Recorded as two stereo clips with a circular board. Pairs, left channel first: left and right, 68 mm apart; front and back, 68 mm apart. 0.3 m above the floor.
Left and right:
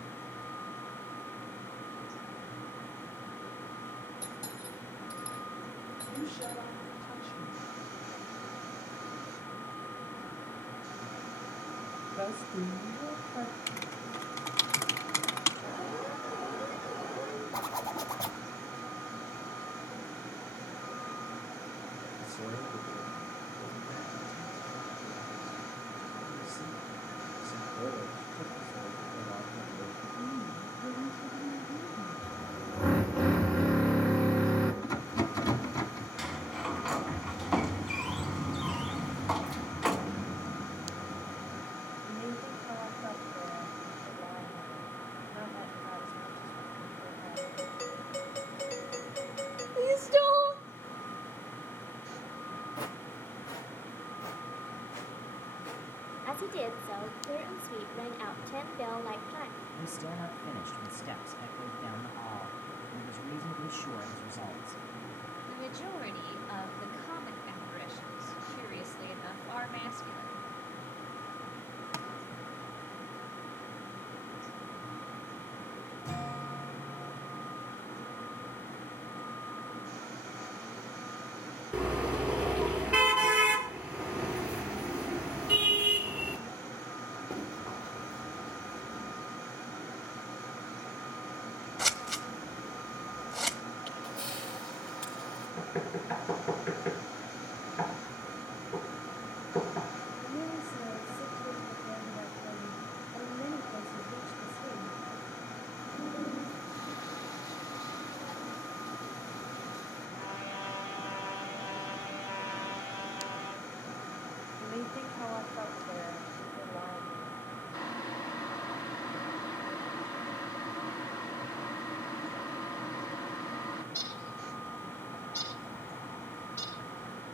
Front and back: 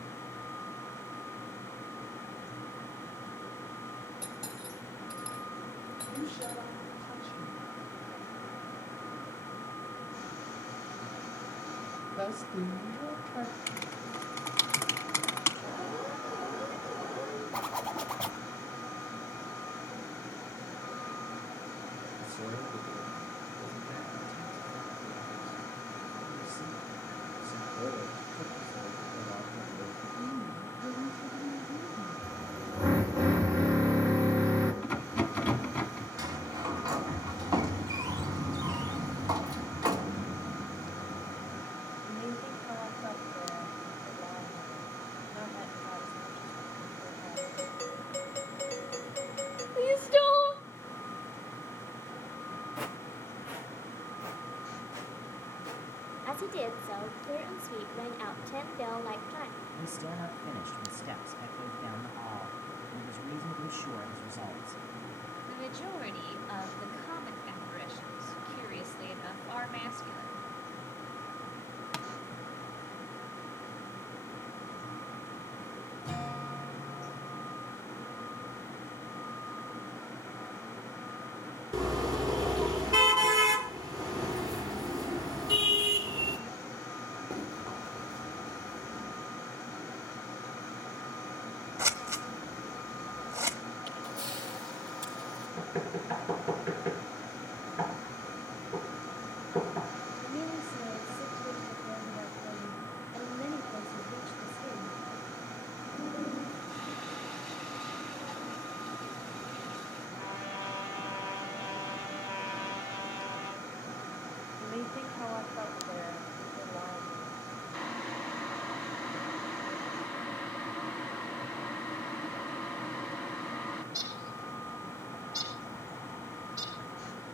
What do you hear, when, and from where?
4.2 s cutlery clinking: 100° left, 4 m
6.1 s a woman speaking: 160° right, 10 m
12.2 s a woman speaking: 110° right, 1.4 m
13.7 s writing: 50° left, 1.1 m
15.6 s an alarm: 165° left, 6 m
17.5 s a zipper: 75° left, 1.2 m
22.2 s a man speaking: 125° left, 4 m
27.7 s a man speaking: 145° left, 7 m
30.0 s a woman speaking: 115° left, 4 m
32.2 s a drill: 165° left, 4 m
34.8 s a rattle: 70° left, 1.2 m
36.2 s a sliding door: 175° right, 0.9 m
42.0 s a woman speaking: 140° right, 2.0 m
47.4 s a doorbell: 45° left, 1.8 m
49.8 s crying: 65° right, 0.5 m
52.8 s footsteps: 90° left, 1.8 m; by 55.9 s 155° left, 4 m
56.2 s a woman speaking: 45° left, 1.0 m
59.8 s a man speaking: 135° left, 2.0 m
65.5 s a woman speaking: 80° left, 2 m
71.9 s tapping: 90° right, 0.9 m
76.0 s a guitar: 70° left, 1.5 m
81.7 s a car horn: 165° right, 2.5 m
87.3 s running footsteps: 165° right, 9.5 m; by 89.0 s 170° right, 9 m
91.8 s scissors: 175° left, 1.2 m
93.9 s a camera shutter: 165° left, 8.5 m
95.6 s knocking: 150° left, 3.5 m
100.2 s a woman speaking: 75° left, 1.3 m
105.8 s a toilet flushing: 80° left, 1.0 m
110.2 s a trumpet: 150° right, 9.5 m
114.6 s a woman speaking: 120° left, 1.2 m
117.7 s boiling: 75° left, 1.7 m
123.9 s a bird: 145° left, 7.5 m